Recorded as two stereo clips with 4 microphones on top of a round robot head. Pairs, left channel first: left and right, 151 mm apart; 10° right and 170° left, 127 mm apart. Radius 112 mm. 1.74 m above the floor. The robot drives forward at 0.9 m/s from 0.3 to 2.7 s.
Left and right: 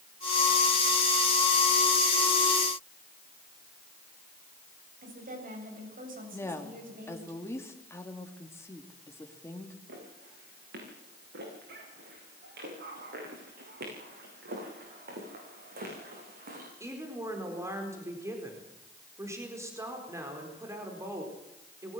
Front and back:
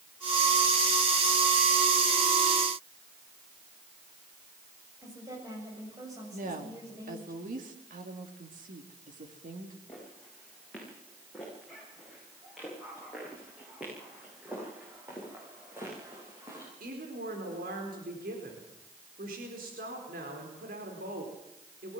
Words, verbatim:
Yeah, as the least atom of conceit is a thing to even were an alarm to be given, were she to stop now and put out a bolt,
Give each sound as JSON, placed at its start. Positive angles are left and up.
{"t": 5.0, "sound": "a woman speaking", "azimuth_deg": -115, "distance_m": 8.0}
{"t": 6.3, "sound": "a woman speaking", "azimuth_deg": 165, "distance_m": 3.0}
{"t": 9.9, "sound": "footsteps", "azimuth_deg": -90, "distance_m": 9.0}
{"t": 16.8, "sound": "a woman speaking", "azimuth_deg": -160, "distance_m": 4.5}